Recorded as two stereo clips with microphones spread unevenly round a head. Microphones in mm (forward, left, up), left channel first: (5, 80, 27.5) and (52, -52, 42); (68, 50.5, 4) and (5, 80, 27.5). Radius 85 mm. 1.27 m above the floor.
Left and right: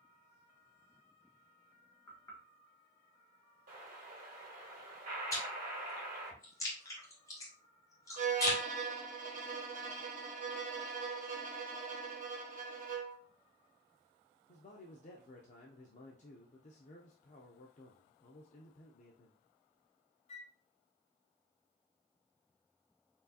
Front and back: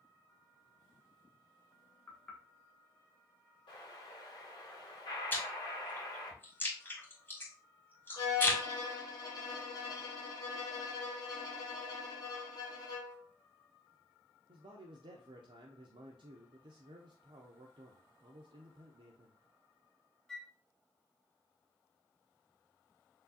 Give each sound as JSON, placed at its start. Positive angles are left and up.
{"t": 2.1, "sound": "knocking", "azimuth_deg": 40, "distance_m": 1.3}
{"t": 3.7, "sound": "an explosion", "azimuth_deg": -50, "distance_m": 1.9}
{"t": 5.3, "sound": "chewing", "azimuth_deg": 40, "distance_m": 2.5}
{"t": 8.2, "sound": "a violin", "azimuth_deg": -40, "distance_m": 1.2}
{"t": 14.5, "sound": "a man speaking", "azimuth_deg": 145, "distance_m": 0.5}
{"t": 20.3, "sound": "a flute", "azimuth_deg": 65, "distance_m": 0.7}